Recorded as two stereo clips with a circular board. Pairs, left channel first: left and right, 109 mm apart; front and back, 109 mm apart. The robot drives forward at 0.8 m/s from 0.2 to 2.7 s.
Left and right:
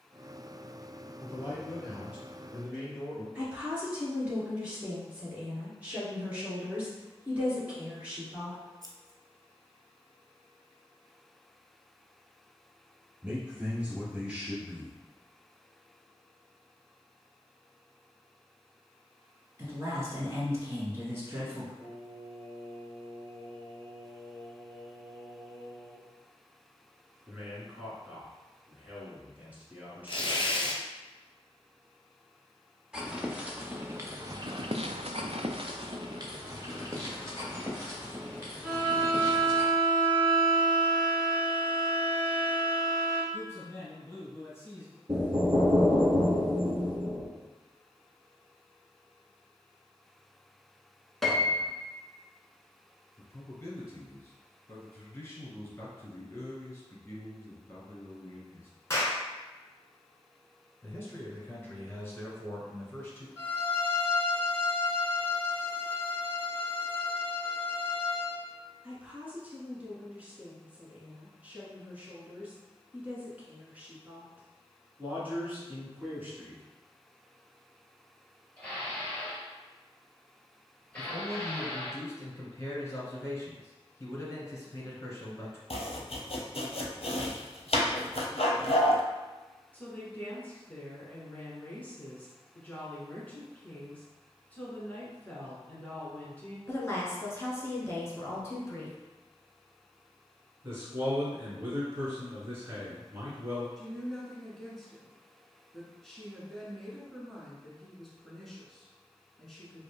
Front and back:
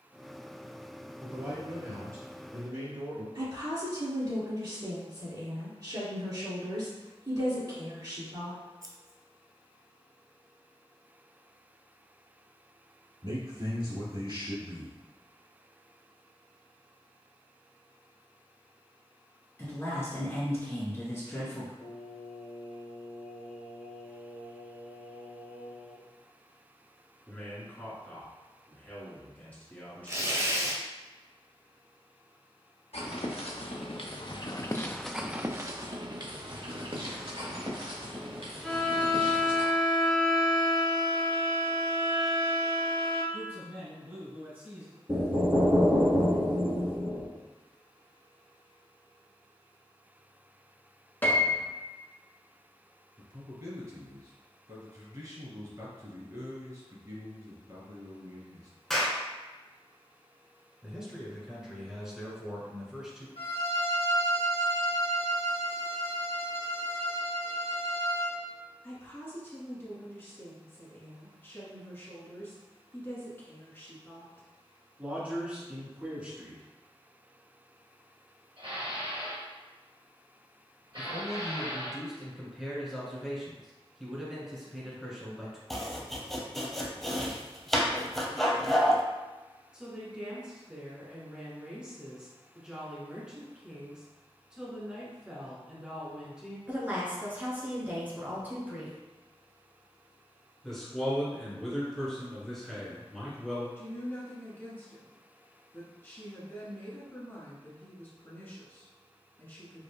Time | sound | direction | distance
1.2 | a man speaking | 125° right | 1.7 m
3.4 | a woman speaking | 160° right | 1.9 m
8.8 | scissors | 130° right | 0.6 m
13.2 | a man speaking | 165° right | 1.8 m
19.6 | a man speaking | 45° right | 1.6 m
21.8 | singing | 125° left | 1.7 m
27.3 | a man speaking | 45° right | 1.3 m
30.1 | tearing paper | 120° left | 0.8 m
32.9 | footsteps | 10° right | 1.3 m
38.6 | a violin | 80° right | 1.6 m
43.3 | a man speaking | 125° left | 1.5 m
45.1 | knocking | 125° right | 1.8 m
51.2 | a piano | 5° left | 0.7 m
53.2 | a man speaking | 145° left | 1.4 m
58.9 | a clap | 80° left | 1.0 m
60.8 | a man speaking | 105° left | 1.1 m
63.4 | a violin | 15° right | 1.4 m
68.8 | a woman speaking | 35° right | 1.1 m
75.0 | a man speaking | 125° right | 1.3 m
78.6 | dishes clattering | 170° left | 1.6 m
81.0 | a man speaking | 95° left | 1.2 m
85.7 | chopping | 85° left | 0.7 m
89.7 | a woman speaking | 115° left | 1.0 m
96.7 | a woman speaking | 125° left | 1.2 m
100.6 | a man speaking | 80° right | 1.4 m
103.8 | a woman speaking | 5° left | 1.1 m